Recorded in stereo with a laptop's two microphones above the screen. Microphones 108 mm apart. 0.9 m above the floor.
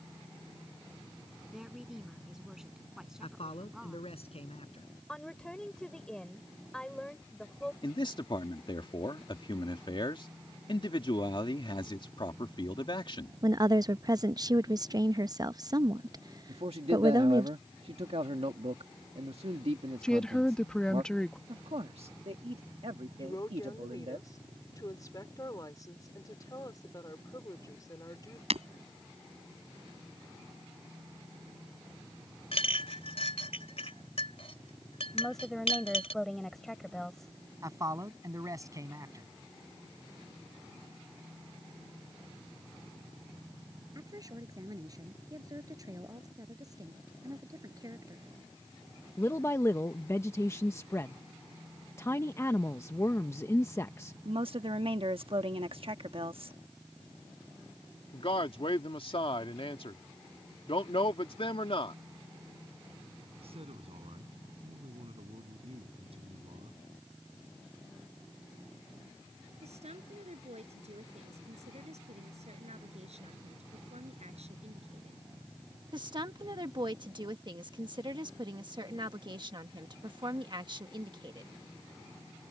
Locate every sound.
1.5 s a woman speaking: 5° right (ahead or behind)
3.2 s a man speaking: 65° left (ahead or behind)
5.1 s a woman speaking: 10° left (ahead or behind)
7.8 s a man speaking: 50° left (ahead or behind)
13.4 s a woman speaking: 35° right (ahead or behind)
16.5 s a man speaking: 65° right (ahead or behind)
20.0 s a woman speaking: 10° left (ahead or behind)
21.5 s a man speaking: 65° right (ahead or behind)
23.2 s a woman speaking: 35° left (ahead or behind)
28.5 s breaking glass: 75° right (ahead or behind)
32.5 s a clink: 65° left (ahead or behind)
35.1 s a woman speaking: centre (ahead or behind)
37.6 s a man speaking: 30° right (ahead or behind)
44.0 s a woman speaking: 35° right (ahead or behind)
49.2 s a woman speaking: 25° left (ahead or behind)
54.2 s a woman speaking: 60° right (ahead or behind)
58.1 s a man speaking: 55° left (ahead or behind)
63.4 s a man speaking: 65° right (ahead or behind)
69.6 s a woman speaking: 80° right
75.9 s a woman speaking: 45° right (ahead or behind)